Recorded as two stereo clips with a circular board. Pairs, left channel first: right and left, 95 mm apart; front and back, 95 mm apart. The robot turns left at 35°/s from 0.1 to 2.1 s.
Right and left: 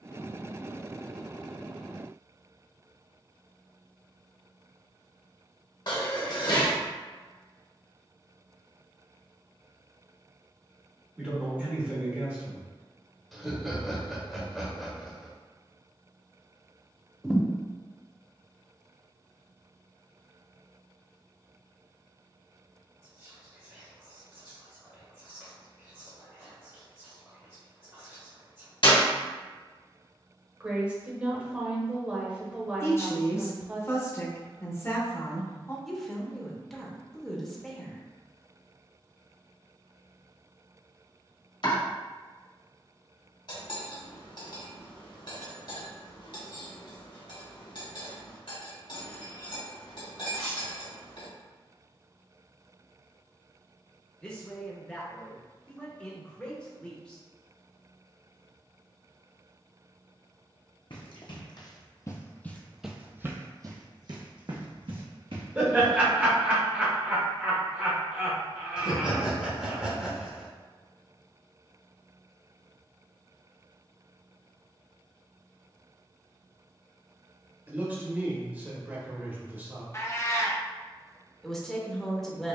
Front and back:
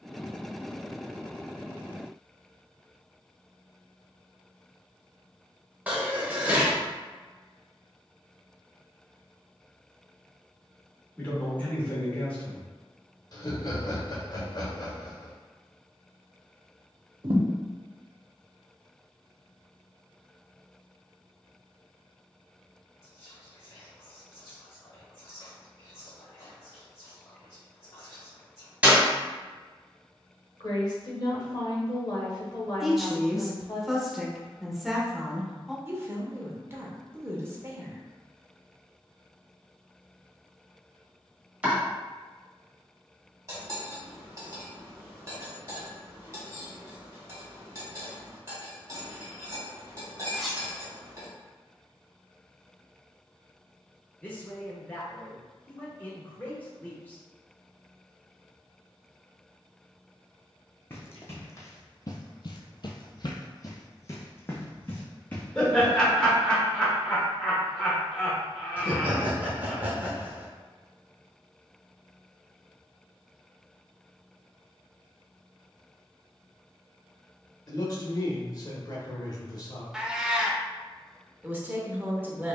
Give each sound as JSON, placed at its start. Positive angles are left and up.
{"t": 5.9, "sound": "dishes clattering", "azimuth_deg": -110, "distance_m": 1.0}
{"t": 11.2, "sound": "a man speaking", "azimuth_deg": 40, "distance_m": 1.2}
{"t": 13.3, "sound": "laughter", "azimuth_deg": 0, "distance_m": 1.2}
{"t": 17.2, "sound": "a thud", "azimuth_deg": -175, "distance_m": 0.7}
{"t": 23.0, "sound": "whispering", "azimuth_deg": 30, "distance_m": 1.5}
{"t": 28.8, "sound": "a clap", "azimuth_deg": -105, "distance_m": 1.9}
{"t": 30.6, "sound": "a woman speaking", "azimuth_deg": 15, "distance_m": 1.2}
{"t": 32.8, "sound": "a woman speaking", "azimuth_deg": -95, "distance_m": 0.9}
{"t": 35.9, "sound": "a woman speaking", "azimuth_deg": -175, "distance_m": 0.8}
{"t": 41.6, "sound": "chopping", "azimuth_deg": -110, "distance_m": 1.7}
{"t": 43.5, "sound": "cutlery clinking", "azimuth_deg": -125, "distance_m": 1.4}
{"t": 50.3, "sound": "cutlery clinking", "azimuth_deg": 90, "distance_m": 1.2}
{"t": 54.2, "sound": "a man speaking", "azimuth_deg": -25, "distance_m": 0.8}
{"t": 60.9, "sound": "running footsteps", "azimuth_deg": -65, "distance_m": 1.1}
{"t": 65.5, "sound": "laughter", "azimuth_deg": 65, "distance_m": 1.3}
{"t": 68.8, "sound": "laughter", "azimuth_deg": 155, "distance_m": 0.9}
{"t": 77.7, "sound": "a man speaking", "azimuth_deg": 25, "distance_m": 1.1}
{"t": 79.9, "sound": "a cat meowing", "azimuth_deg": -105, "distance_m": 0.6}
{"t": 81.4, "sound": "a woman speaking", "azimuth_deg": -165, "distance_m": 0.8}